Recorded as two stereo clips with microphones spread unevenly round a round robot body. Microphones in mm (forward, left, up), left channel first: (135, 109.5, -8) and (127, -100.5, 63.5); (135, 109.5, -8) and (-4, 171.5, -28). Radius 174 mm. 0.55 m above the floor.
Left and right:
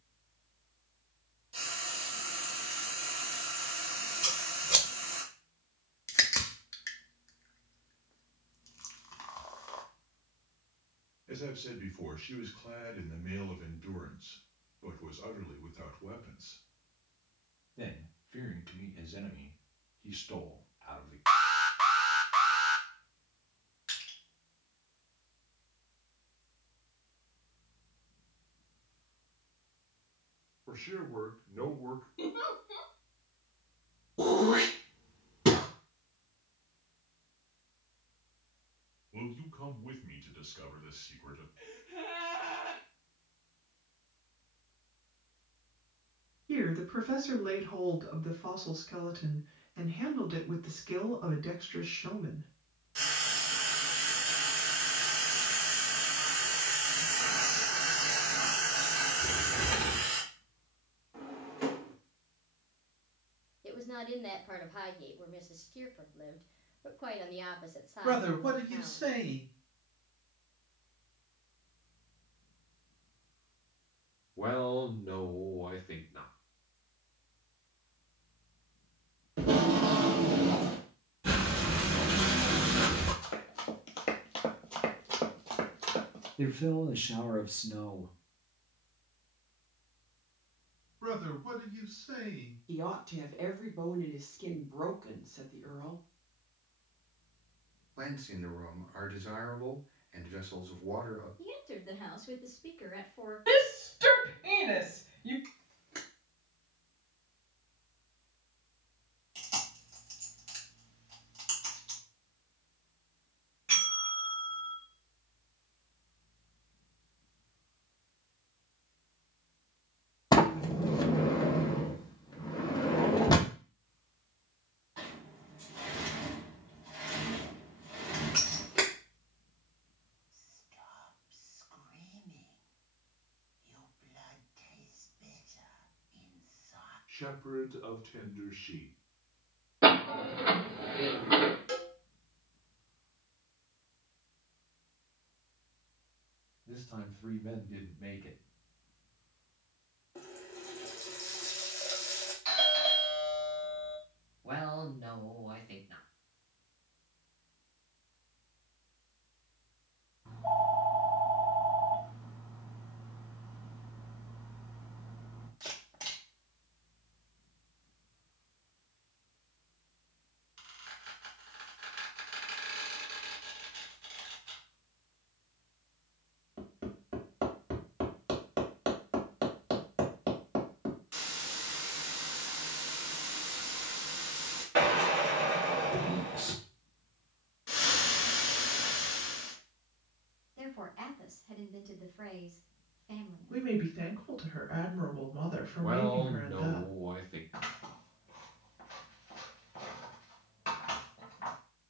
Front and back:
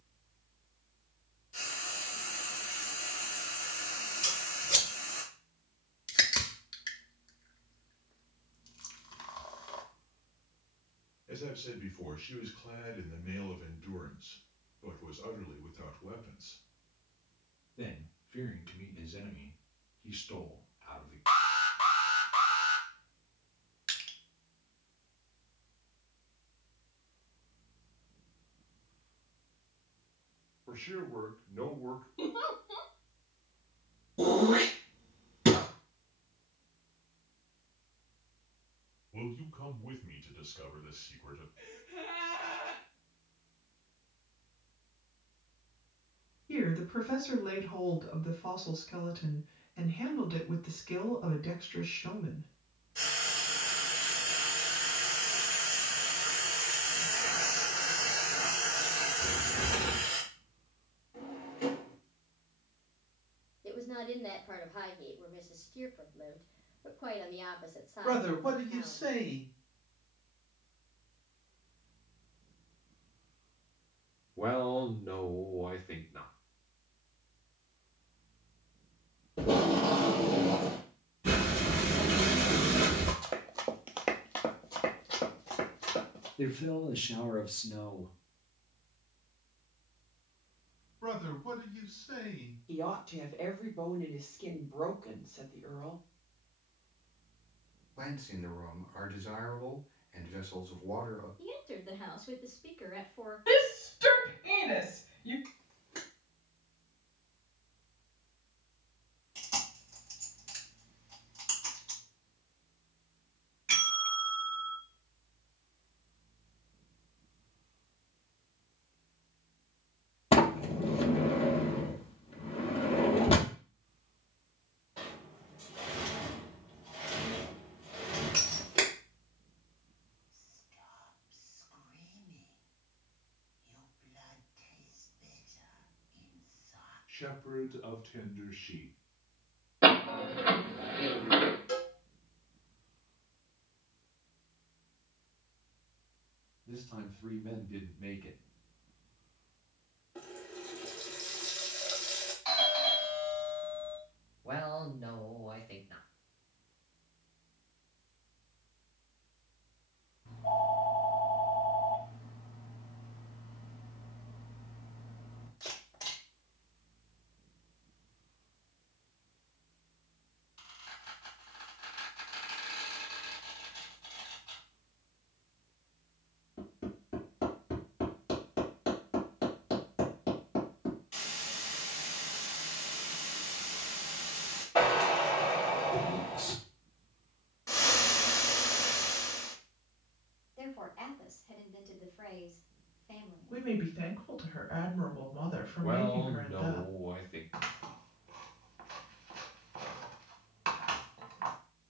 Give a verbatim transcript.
As I've said before, she was clad in the mail of endurance, but was utterly without weapons. Then, fearing to meet his enemy, he stole out of the... For sheer work, no work... Will you come with me to discover the secret of... Here, the professor laid hold of the fossil skeleton and handled it with the skill of a dexterous showman. It was not in that part of Highgate where Missus Steerforth lived, but quite on the opposite side. Brother, what are you saying? Well, no, I think not. There fell a shower of snow. Brother, what are you saying? He ought to have every bone in his skin broken, said the Earl. Plants in the room are desirable, and vessels of water... Of he entered the house with the speaker at four... Mister Penis! You... Shepherd of tender sheep. This time three men didn't make it. Well, no, I think not. Therefore, Athos had invented the phrase, family. We may be thankful to her admirable mother for well, making her in no, that. Well, no, I think not.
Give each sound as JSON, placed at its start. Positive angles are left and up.
{"t": 1.5, "sound": "frying", "azimuth_deg": -15, "distance_m": 0.9}
{"t": 4.2, "sound": "scissors", "azimuth_deg": 0, "distance_m": 1.4}
{"t": 6.1, "sound": "a crack", "azimuth_deg": 35, "distance_m": 0.6}
{"t": 11.3, "sound": "a man speaking", "azimuth_deg": -120, "distance_m": 0.9}
{"t": 17.8, "sound": "a man speaking", "azimuth_deg": 5, "distance_m": 1.4}
{"t": 21.3, "sound": "an alarm", "azimuth_deg": 20, "distance_m": 0.5}
{"t": 23.9, "sound": "crushing", "azimuth_deg": 150, "distance_m": 0.5}
{"t": 30.7, "sound": "a man speaking", "azimuth_deg": 160, "distance_m": 0.6}
{"t": 32.2, "sound": "a giggle", "azimuth_deg": 35, "distance_m": 0.7}
{"t": 34.2, "sound": "throat clearing", "azimuth_deg": -155, "distance_m": 0.7}
{"t": 39.1, "sound": "a man speaking", "azimuth_deg": -75, "distance_m": 1.6}
{"t": 41.6, "sound": "a gasp", "azimuth_deg": -140, "distance_m": 0.7}
{"t": 46.5, "sound": "a woman speaking", "azimuth_deg": -75, "distance_m": 1.8}
{"t": 53.0, "sound": "frying", "azimuth_deg": -80, "distance_m": 0.9}
{"t": 59.2, "sound": "a cupboard door", "azimuth_deg": -5, "distance_m": 1.1}
{"t": 61.1, "sound": "a drawer", "azimuth_deg": 0, "distance_m": 1.3}
{"t": 63.6, "sound": "a woman speaking", "azimuth_deg": 35, "distance_m": 0.9}
{"t": 68.0, "sound": "a man speaking", "azimuth_deg": -95, "distance_m": 0.8}
{"t": 74.4, "sound": "a man speaking", "azimuth_deg": 55, "distance_m": 0.8}
{"t": 79.4, "sound": "tape being pulled", "azimuth_deg": -90, "distance_m": 0.9}
{"t": 81.2, "sound": "breathing", "azimuth_deg": -140, "distance_m": 1.1}
{"t": 83.2, "sound": "running footsteps", "azimuth_deg": 100, "distance_m": 0.8}
{"t": 86.4, "sound": "a man speaking", "azimuth_deg": 15, "distance_m": 0.7}
{"t": 91.0, "sound": "a man speaking", "azimuth_deg": -75, "distance_m": 1.8}
{"t": 92.7, "sound": "a woman speaking", "azimuth_deg": 5, "distance_m": 1.2}
{"t": 98.0, "sound": "a man speaking", "azimuth_deg": -120, "distance_m": 0.9}
{"t": 101.4, "sound": "a woman speaking", "azimuth_deg": 60, "distance_m": 1.0}
{"t": 103.5, "sound": "a shout", "azimuth_deg": -40, "distance_m": 1.4}
{"t": 105.4, "sound": "a camera shutter", "azimuth_deg": -150, "distance_m": 0.6}
{"t": 109.3, "sound": "chewing", "azimuth_deg": -160, "distance_m": 1.3}
{"t": 113.7, "sound": "a bell", "azimuth_deg": -170, "distance_m": 0.7}
{"t": 120.3, "sound": "a sliding door", "azimuth_deg": 30, "distance_m": 0.6}
{"t": 125.0, "sound": "a sliding door", "azimuth_deg": -155, "distance_m": 1.1}
{"t": 128.3, "sound": "a camera shutter", "azimuth_deg": 160, "distance_m": 0.5}
{"t": 130.3, "sound": "whispering", "azimuth_deg": -95, "distance_m": 1.6}
{"t": 137.1, "sound": "a man speaking", "azimuth_deg": 0, "distance_m": 1.9}
{"t": 139.8, "sound": "a door slam", "azimuth_deg": 170, "distance_m": 0.6}
{"t": 141.7, "sound": "a cowbell", "azimuth_deg": -55, "distance_m": 0.8}
{"t": 146.7, "sound": "a man speaking", "azimuth_deg": 160, "distance_m": 0.8}
{"t": 150.2, "sound": "a running tap", "azimuth_deg": 65, "distance_m": 0.6}
{"t": 152.4, "sound": "a doorbell", "azimuth_deg": -135, "distance_m": 1.5}
{"t": 154.4, "sound": "a man speaking", "azimuth_deg": -25, "distance_m": 1.7}
{"t": 160.2, "sound": "a phone ringing", "azimuth_deg": -5, "distance_m": 1.5}
{"t": 165.6, "sound": "a camera shutter", "azimuth_deg": 0, "distance_m": 1.1}
{"t": 170.6, "sound": "a squeak", "azimuth_deg": -80, "distance_m": 1.4}
{"t": 176.6, "sound": "hammering", "azimuth_deg": -55, "distance_m": 1.2}
{"t": 181.1, "sound": "a hiss", "azimuth_deg": 5, "distance_m": 1.8}
{"t": 184.8, "sound": "a drill", "azimuth_deg": -70, "distance_m": 0.9}
{"t": 187.7, "sound": "frying", "azimuth_deg": 45, "distance_m": 0.5}
{"t": 190.6, "sound": "a woman speaking", "azimuth_deg": -115, "distance_m": 1.3}
{"t": 193.5, "sound": "a woman speaking", "azimuth_deg": -70, "distance_m": 1.7}
{"t": 195.8, "sound": "a man speaking", "azimuth_deg": -10, "distance_m": 0.9}
{"t": 197.5, "sound": "scissors", "azimuth_deg": 155, "distance_m": 0.5}